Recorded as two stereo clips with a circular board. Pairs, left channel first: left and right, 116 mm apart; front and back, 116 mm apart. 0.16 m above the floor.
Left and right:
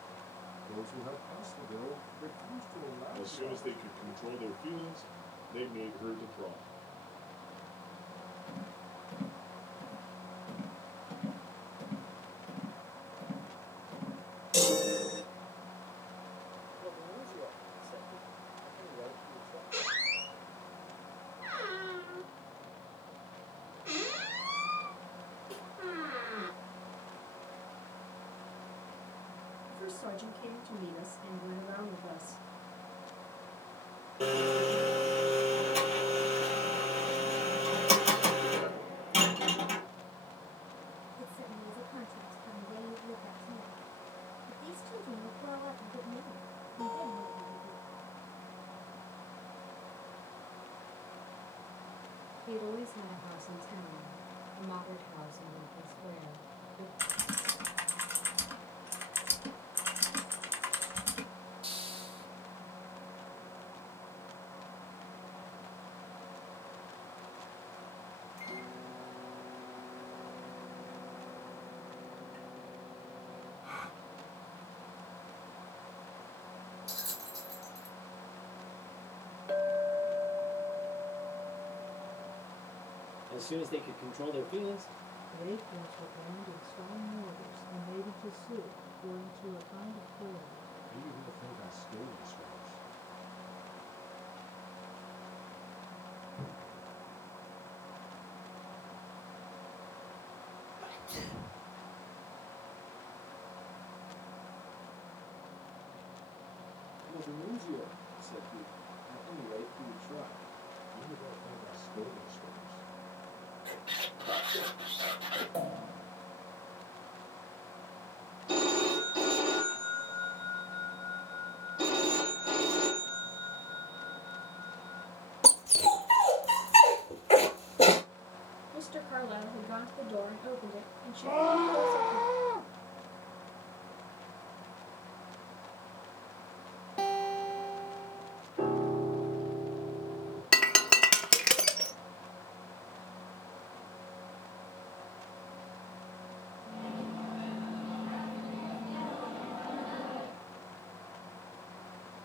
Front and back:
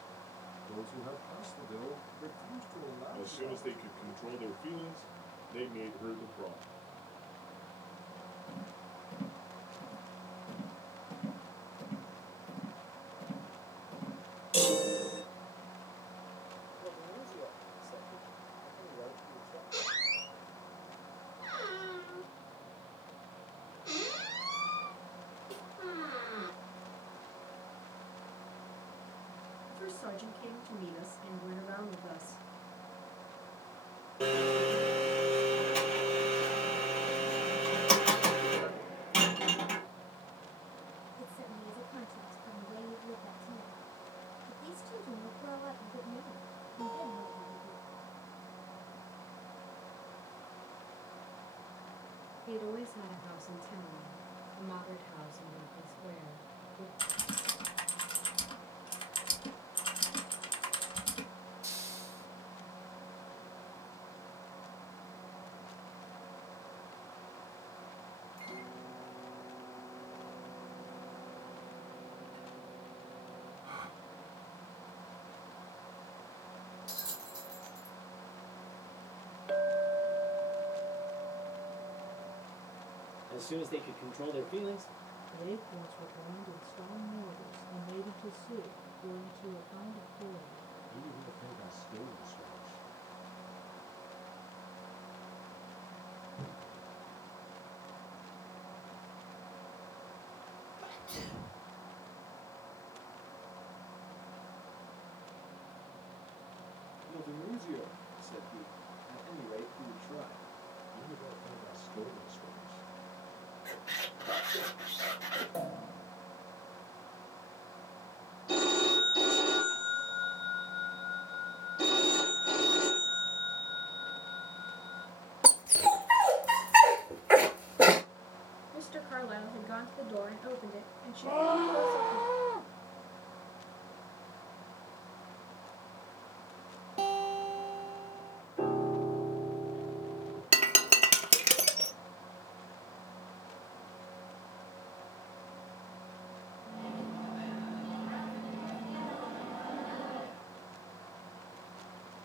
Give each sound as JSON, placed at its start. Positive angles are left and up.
{"t": 0.7, "sound": "a man speaking", "azimuth_deg": -50, "distance_m": 1.3}
{"t": 3.1, "sound": "a man speaking", "azimuth_deg": -65, "distance_m": 2.5}
{"t": 8.5, "sound": "a rattle", "azimuth_deg": -40, "distance_m": 2.0}
{"t": 14.5, "sound": "a chime", "azimuth_deg": -30, "distance_m": 1.4}
{"t": 16.8, "sound": "a man speaking", "azimuth_deg": -55, "distance_m": 4.0}
{"t": 19.7, "sound": "a squeak", "azimuth_deg": -35, "distance_m": 1.0}
{"t": 25.5, "sound": "a snare drum", "azimuth_deg": -60, "distance_m": 4.0}
{"t": 29.7, "sound": "a woman speaking", "azimuth_deg": -75, "distance_m": 2.0}
{"t": 34.2, "sound": "a blender", "azimuth_deg": -80, "distance_m": 1.6}
{"t": 41.2, "sound": "a woman speaking", "azimuth_deg": -45, "distance_m": 4.0}
{"t": 46.8, "sound": "a guitar", "azimuth_deg": -30, "distance_m": 2.0}
{"t": 52.5, "sound": "a woman speaking", "azimuth_deg": -100, "distance_m": 2.5}
{"t": 57.0, "sound": "typing on a keyboard", "azimuth_deg": -25, "distance_m": 0.9}
{"t": 61.6, "sound": "a hiss", "azimuth_deg": -115, "distance_m": 0.9}
{"t": 68.4, "sound": "a microwave", "azimuth_deg": -155, "distance_m": 1.7}
{"t": 73.6, "sound": "a gasp", "azimuth_deg": 180, "distance_m": 0.7}
{"t": 76.9, "sound": "a bell", "azimuth_deg": -140, "distance_m": 2.5}
{"t": 79.5, "sound": "a clink", "azimuth_deg": -100, "distance_m": 0.7}
{"t": 83.3, "sound": "a man speaking", "azimuth_deg": -60, "distance_m": 2.5}
{"t": 85.3, "sound": "a woman speaking", "azimuth_deg": -35, "distance_m": 2.5}
{"t": 90.9, "sound": "a man speaking", "azimuth_deg": 10, "distance_m": 1.3}
{"t": 96.4, "sound": "a cupboard door", "azimuth_deg": 180, "distance_m": 1.5}
{"t": 100.8, "sound": "a sneeze", "azimuth_deg": -55, "distance_m": 1.6}
{"t": 107.1, "sound": "a man speaking", "azimuth_deg": -80, "distance_m": 2.5}
{"t": 110.9, "sound": "a man speaking", "azimuth_deg": -45, "distance_m": 3.5}
{"t": 113.7, "sound": "a squeak", "azimuth_deg": -55, "distance_m": 1.2}
{"t": 115.5, "sound": "a pop", "azimuth_deg": -55, "distance_m": 3.5}
{"t": 118.5, "sound": "a phone ringing", "azimuth_deg": -50, "distance_m": 3.5}
{"t": 125.4, "sound": "a dog barking", "azimuth_deg": 105, "distance_m": 0.8}
{"t": 128.7, "sound": "a woman speaking", "azimuth_deg": -75, "distance_m": 2.0}
{"t": 131.2, "sound": "a scream", "azimuth_deg": -30, "distance_m": 2.5}
{"t": 137.0, "sound": "a guitar", "azimuth_deg": 170, "distance_m": 0.5}
{"t": 138.6, "sound": "a piano", "azimuth_deg": -60, "distance_m": 4.0}
{"t": 140.5, "sound": "breaking glass", "azimuth_deg": 170, "distance_m": 0.6}
{"t": 146.7, "sound": "a microwave", "azimuth_deg": -50, "distance_m": 3.5}